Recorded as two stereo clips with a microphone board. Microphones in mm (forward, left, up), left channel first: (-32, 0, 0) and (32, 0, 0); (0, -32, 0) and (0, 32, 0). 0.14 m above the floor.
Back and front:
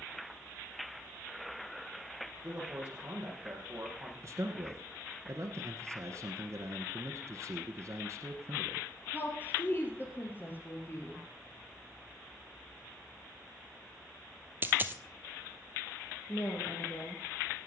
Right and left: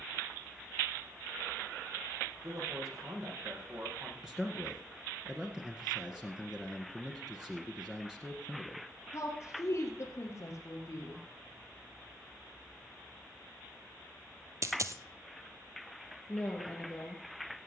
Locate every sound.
2.4 s a man speaking: 60° left, 5 m
4.2 s a man speaking: 10° left, 1.7 m
9.1 s a woman speaking: 125° right, 2.5 m
14.6 s a dropped coin: 55° left, 0.9 m
16.3 s a woman speaking: 165° right, 3 m